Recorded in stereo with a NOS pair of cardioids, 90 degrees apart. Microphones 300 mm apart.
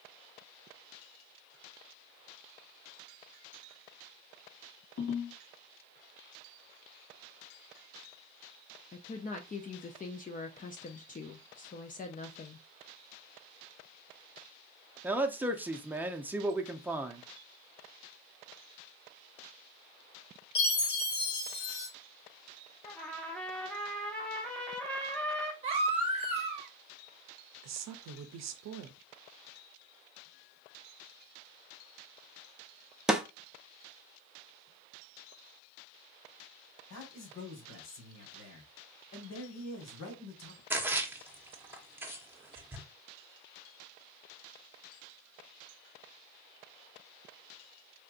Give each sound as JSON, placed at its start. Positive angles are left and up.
{"t": 5.0, "sound": "a ringtone", "azimuth_deg": 65, "distance_m": 1.9}
{"t": 8.9, "sound": "a woman speaking", "azimuth_deg": 25, "distance_m": 0.5}
{"t": 15.0, "sound": "a man speaking", "azimuth_deg": -5, "distance_m": 0.7}
{"t": 20.6, "sound": "a chime", "azimuth_deg": 65, "distance_m": 1.2}
{"t": 22.8, "sound": "a trumpet", "azimuth_deg": 5, "distance_m": 1.0}
{"t": 25.6, "sound": "a baby crying", "azimuth_deg": -20, "distance_m": 1.2}
{"t": 27.6, "sound": "a woman speaking", "azimuth_deg": -65, "distance_m": 0.7}
{"t": 33.1, "sound": "a snare drum", "azimuth_deg": 0, "distance_m": 0.5}
{"t": 36.9, "sound": "a man speaking", "azimuth_deg": 60, "distance_m": 1.7}
{"t": 40.7, "sound": "a splash", "azimuth_deg": -5, "distance_m": 0.9}